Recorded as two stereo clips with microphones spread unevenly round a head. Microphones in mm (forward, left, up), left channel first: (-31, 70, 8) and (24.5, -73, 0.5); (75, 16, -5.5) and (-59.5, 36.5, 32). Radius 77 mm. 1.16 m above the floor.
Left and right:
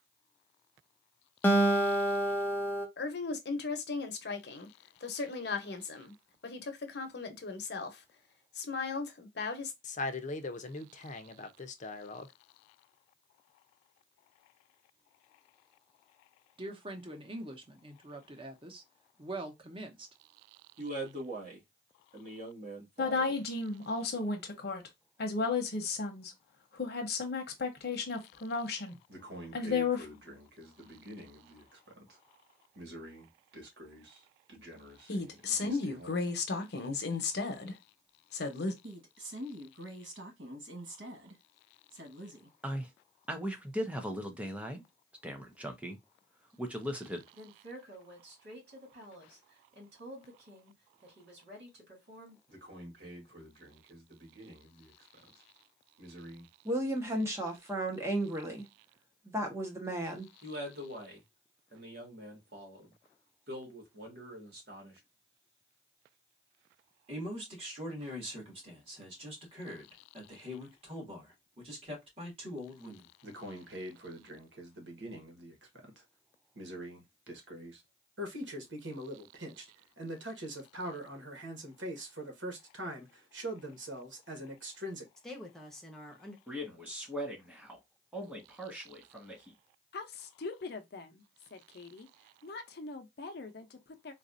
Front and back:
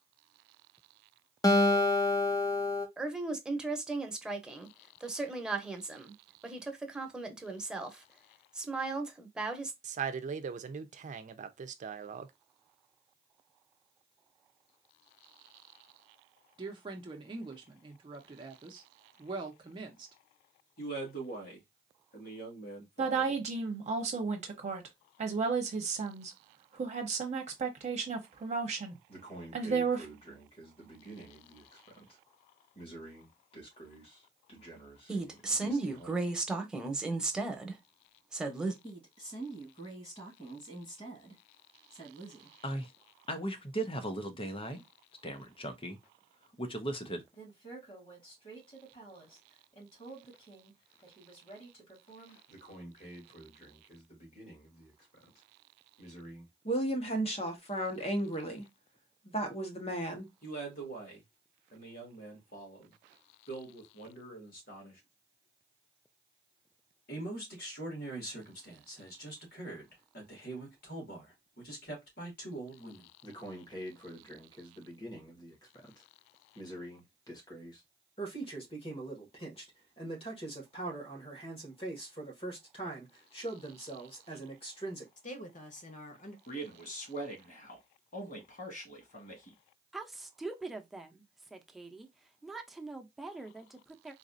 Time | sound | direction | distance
1.4 | a guitar | 35° left | 0.7 m
3.0 | a woman speaking | 85° left | 0.9 m
9.8 | a man speaking | 140° left | 0.6 m
16.6 | a woman speaking | 125° right | 0.8 m
20.8 | a man speaking | 20° right | 1.7 m
23.0 | a woman speaking | 125° left | 0.8 m
29.1 | a man speaking | 55° right | 1.7 m
35.1 | a woman speaking | 85° left | 1.0 m
38.8 | a woman speaking | 65° right | 1.6 m
42.6 | a man speaking | 10° left | 0.6 m
47.3 | a woman speaking | 50° right | 2 m
52.5 | a man speaking | 40° right | 2.5 m
56.6 | a woman speaking | straight ahead | 1.1 m
60.4 | a man speaking | 40° right | 2 m
67.1 | a man speaking | 15° right | 2 m
73.2 | a man speaking | 70° right | 1.3 m
78.2 | a man speaking | 60° right | 1.4 m
85.2 | a woman speaking | 25° left | 1.0 m
86.5 | a man speaking | 10° left | 1.8 m
89.9 | a woman speaking | 85° left | 0.7 m